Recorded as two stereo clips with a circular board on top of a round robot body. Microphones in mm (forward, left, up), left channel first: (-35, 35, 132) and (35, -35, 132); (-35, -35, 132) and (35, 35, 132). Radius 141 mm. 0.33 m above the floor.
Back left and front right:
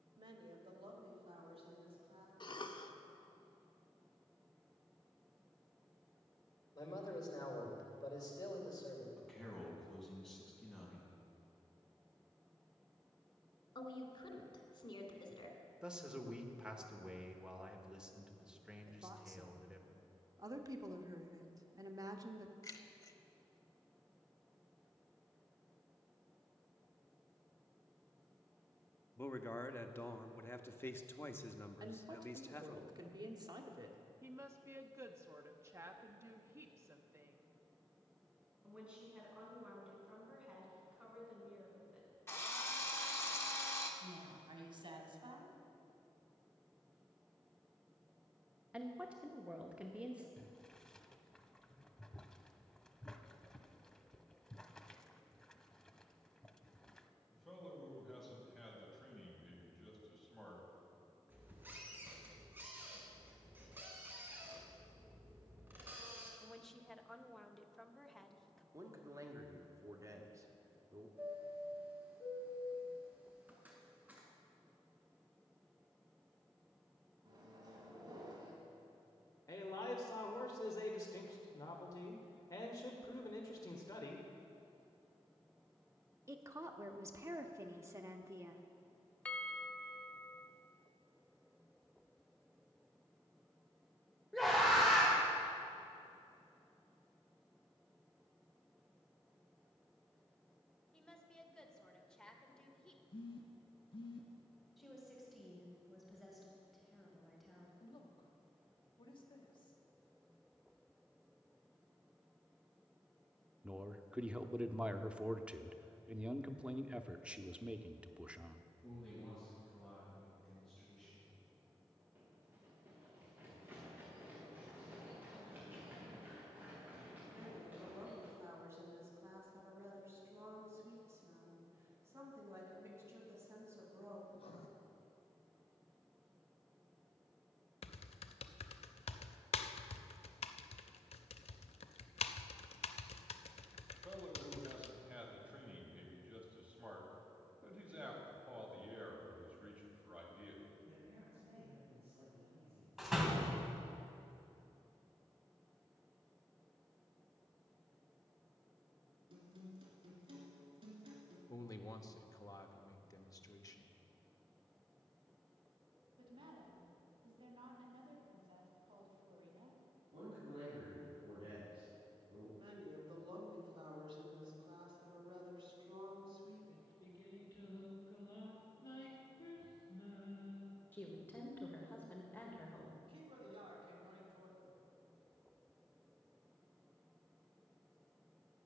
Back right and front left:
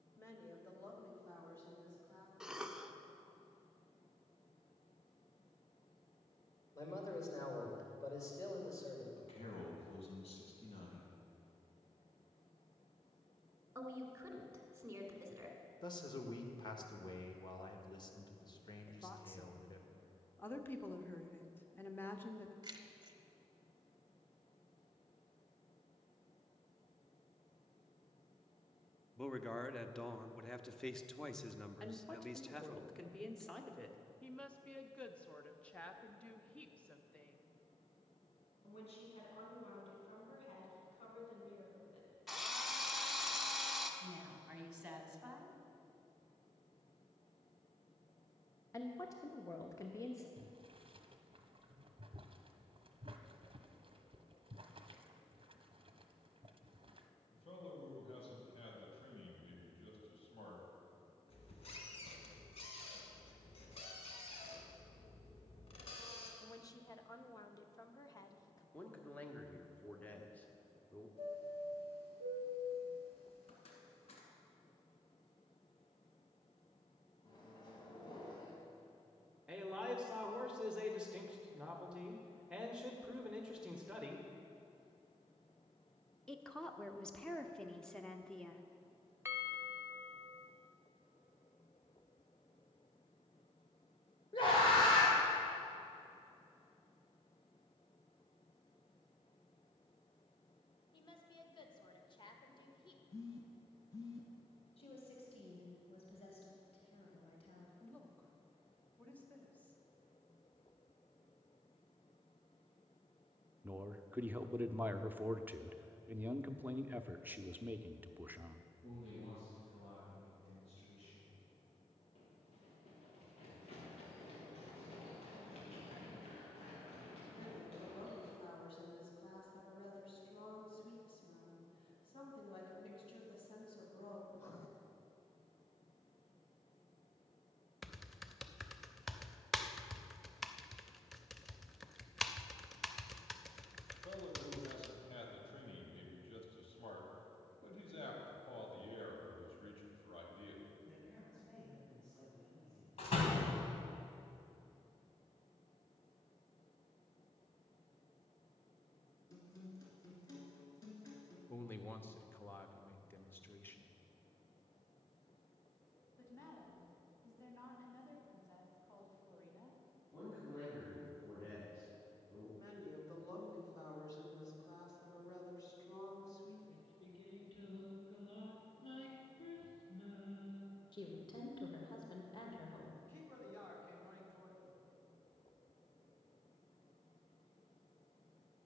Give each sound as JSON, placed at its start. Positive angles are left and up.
{"t": 0.2, "sound": "a woman speaking", "azimuth_deg": -75, "distance_m": 1.8}
{"t": 2.4, "sound": "a cough", "azimuth_deg": 130, "distance_m": 1.2}
{"t": 6.8, "sound": "a man speaking", "azimuth_deg": 175, "distance_m": 2.5}
{"t": 9.2, "sound": "a man speaking", "azimuth_deg": -140, "distance_m": 3.0}
{"t": 13.8, "sound": "a woman speaking", "azimuth_deg": 110, "distance_m": 1.8}
{"t": 15.8, "sound": "a man speaking", "azimuth_deg": -125, "distance_m": 1.5}
{"t": 18.9, "sound": "a woman speaking", "azimuth_deg": -75, "distance_m": 1.1}
{"t": 22.6, "sound": "keys jangling", "azimuth_deg": 85, "distance_m": 0.9}
{"t": 29.2, "sound": "a man speaking", "azimuth_deg": 150, "distance_m": 0.8}
{"t": 31.8, "sound": "a woman speaking", "azimuth_deg": -50, "distance_m": 1.5}
{"t": 34.2, "sound": "a woman speaking", "azimuth_deg": -70, "distance_m": 0.9}
{"t": 38.6, "sound": "a woman speaking", "azimuth_deg": -125, "distance_m": 4.0}
{"t": 42.3, "sound": "a drill", "azimuth_deg": 130, "distance_m": 1.5}
{"t": 44.0, "sound": "a woman speaking", "azimuth_deg": -30, "distance_m": 2.0}
{"t": 48.7, "sound": "a woman speaking", "azimuth_deg": -115, "distance_m": 1.0}
{"t": 50.4, "sound": "boiling", "azimuth_deg": 55, "distance_m": 0.8}
{"t": 57.3, "sound": "a man speaking", "azimuth_deg": -140, "distance_m": 3.5}
{"t": 61.3, "sound": "a squeak", "azimuth_deg": -115, "distance_m": 1.9}
{"t": 66.4, "sound": "a woman speaking", "azimuth_deg": -140, "distance_m": 1.1}
{"t": 68.7, "sound": "a man speaking", "azimuth_deg": -70, "distance_m": 1.5}
{"t": 71.2, "sound": "a chime", "azimuth_deg": -120, "distance_m": 2.0}
{"t": 77.2, "sound": "a microwave", "azimuth_deg": -90, "distance_m": 2.5}
{"t": 79.5, "sound": "a man speaking", "azimuth_deg": 120, "distance_m": 1.5}
{"t": 86.3, "sound": "a woman speaking", "azimuth_deg": -55, "distance_m": 1.0}
{"t": 89.2, "sound": "a bell", "azimuth_deg": 75, "distance_m": 1.0}
{"t": 94.3, "sound": "a scream", "azimuth_deg": -135, "distance_m": 2.0}
{"t": 100.9, "sound": "a woman speaking", "azimuth_deg": -145, "distance_m": 1.7}
{"t": 103.1, "sound": "a phone buzzing", "azimuth_deg": 170, "distance_m": 1.4}
{"t": 104.8, "sound": "a woman speaking", "azimuth_deg": -135, "distance_m": 2.0}
{"t": 107.8, "sound": "a woman speaking", "azimuth_deg": 155, "distance_m": 1.8}
{"t": 113.6, "sound": "a man speaking", "azimuth_deg": 15, "distance_m": 0.8}
{"t": 118.8, "sound": "a man speaking", "azimuth_deg": -140, "distance_m": 4.5}
{"t": 122.2, "sound": "running footsteps", "azimuth_deg": -115, "distance_m": 3.5}
{"t": 127.3, "sound": "a woman speaking", "azimuth_deg": -105, "distance_m": 3.5}
{"t": 134.3, "sound": "writing", "azimuth_deg": 160, "distance_m": 1.1}
{"t": 137.8, "sound": "typing on a keyboard", "azimuth_deg": 135, "distance_m": 0.5}
{"t": 143.9, "sound": "a man speaking", "azimuth_deg": -120, "distance_m": 2.5}
{"t": 150.9, "sound": "a man speaking", "azimuth_deg": -50, "distance_m": 4.0}
{"t": 153.0, "sound": "a door slam", "azimuth_deg": -135, "distance_m": 2.5}
{"t": 159.3, "sound": "a guitar", "azimuth_deg": -75, "distance_m": 3.0}
{"t": 161.5, "sound": "a man speaking", "azimuth_deg": 165, "distance_m": 1.1}
{"t": 166.2, "sound": "a woman speaking", "azimuth_deg": -70, "distance_m": 2.5}
{"t": 170.1, "sound": "a man speaking", "azimuth_deg": -75, "distance_m": 5.0}
{"t": 172.6, "sound": "a woman speaking", "azimuth_deg": -80, "distance_m": 3.0}
{"t": 176.7, "sound": "singing", "azimuth_deg": -170, "distance_m": 2.5}
{"t": 180.9, "sound": "a woman speaking", "azimuth_deg": -155, "distance_m": 1.6}
{"t": 183.0, "sound": "a man speaking", "azimuth_deg": -65, "distance_m": 3.5}